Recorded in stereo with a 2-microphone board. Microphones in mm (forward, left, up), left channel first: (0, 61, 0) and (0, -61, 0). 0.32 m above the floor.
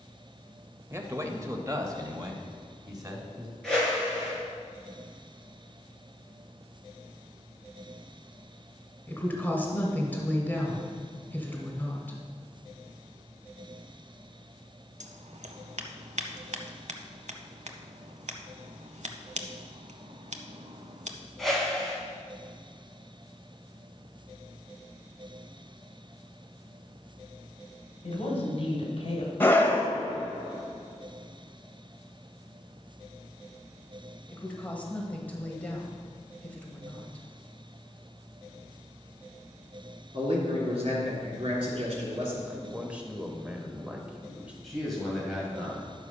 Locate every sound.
0.9 s a man speaking: 20° right (ahead or behind), 0.9 m; by 3.5 s 30° right (ahead or behind), 2 m
3.6 s a whoosh: 5° left (ahead or behind), 4 m
9.1 s a woman speaking: 15° left (ahead or behind), 1.7 m
15.0 s scissors: 70° right (ahead or behind), 0.8 m
21.4 s a whoosh: centre (ahead or behind), 2 m
28.0 s a woman speaking: 50° left (ahead or behind), 2.5 m
29.4 s a scream: 20° left (ahead or behind), 1.4 m
34.3 s a woman speaking: 10° left (ahead or behind), 1.3 m
40.1 s a man speaking: 50° right (ahead or behind), 3 m
42.5 s a man speaking: 10° right (ahead or behind), 1.1 m
44.6 s a man speaking: centre (ahead or behind), 2 m